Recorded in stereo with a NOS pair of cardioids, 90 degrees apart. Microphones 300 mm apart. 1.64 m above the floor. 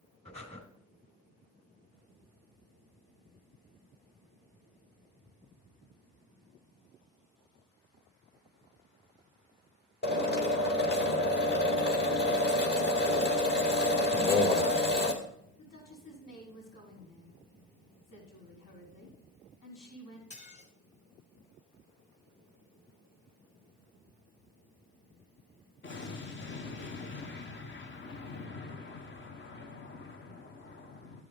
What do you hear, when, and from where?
0.2 s breathing: 20° left, 4 m
10.0 s a drill: 35° left, 2.5 m
14.1 s a man speaking: 35° left, 3 m
15.6 s a woman speaking: 65° left, 5.5 m
20.3 s dishes clattering: 50° left, 3 m
25.8 s an explosion: 40° left, 1.3 m